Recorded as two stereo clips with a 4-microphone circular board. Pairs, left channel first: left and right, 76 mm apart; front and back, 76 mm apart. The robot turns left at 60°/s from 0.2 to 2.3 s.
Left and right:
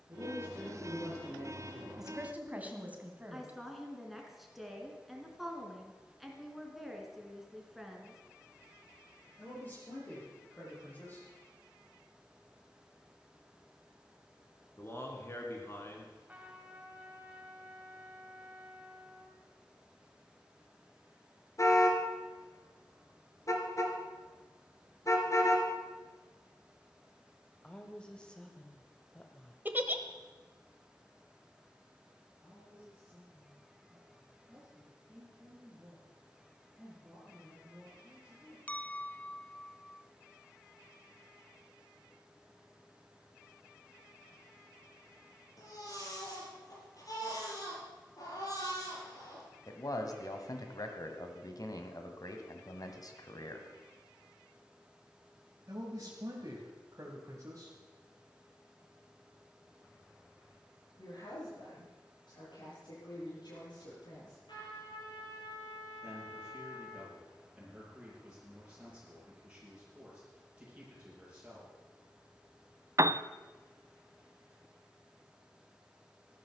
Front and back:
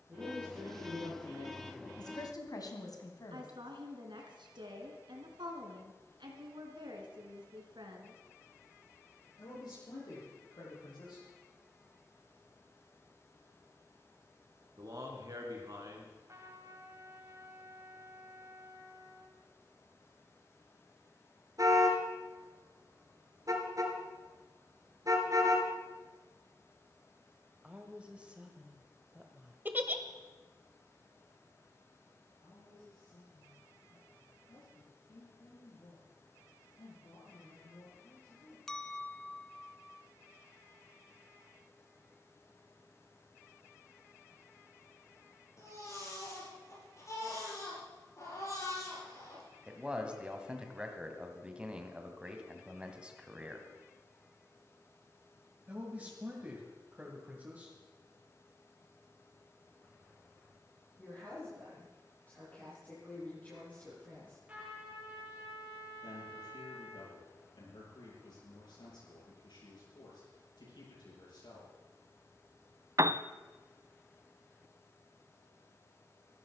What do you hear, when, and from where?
0.1 s a man speaking: 135° right, 6.5 m; by 1.9 s 125° left, 6.5 m
2.0 s a woman speaking: straight ahead, 2.5 m; by 3.6 s 20° right, 2.5 m
3.3 s a woman speaking: 175° right, 3 m
9.4 s a man speaking: 25° left, 9.5 m
14.8 s a man speaking: 145° left, 3.5 m
16.3 s a trumpet: 150° right, 2 m
21.6 s a car horn: 140° left, 2 m
27.6 s a woman speaking: 135° left, 1.3 m
29.6 s a giggle: 135° right, 1.2 m
32.4 s a woman speaking: 15° right, 7 m
38.7 s a clink: 65° left, 0.8 m
45.6 s a baby crying: 50° left, 5 m
49.7 s a man speaking: 105° left, 2.0 m
55.7 s a man speaking: 120° right, 2 m
61.0 s a woman speaking: 70° left, 8.5 m
64.5 s a trumpet: 105° left, 6 m
66.0 s a man speaking: 15° right, 8.5 m
73.0 s a piano: 135° right, 0.5 m